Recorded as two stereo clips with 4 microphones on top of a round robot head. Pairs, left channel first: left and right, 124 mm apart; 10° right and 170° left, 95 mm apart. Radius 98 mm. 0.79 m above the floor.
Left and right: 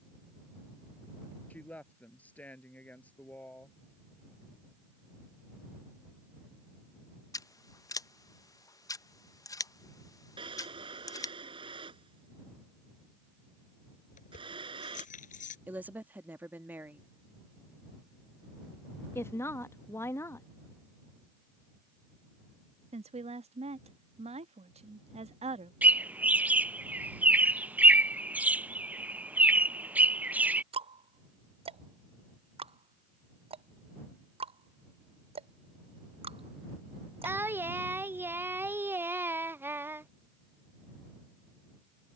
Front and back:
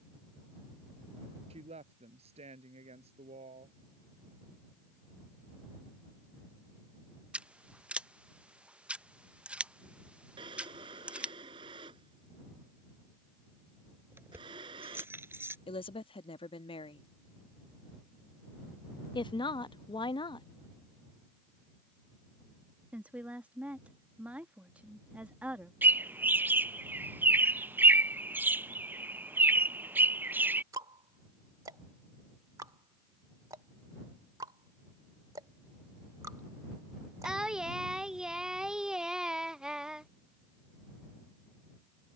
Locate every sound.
1.5 s a woman speaking: 170° left
7.3 s scissors: 105° left
10.4 s a drawer: 140° right
14.1 s keys jangling: 105° left
15.7 s a woman speaking: 15° right
19.1 s a woman speaking: 20° left
22.9 s a woman speaking: 110° right
25.8 s a bird: 150° right
30.7 s ticking: 130° right
37.2 s singing: 120° right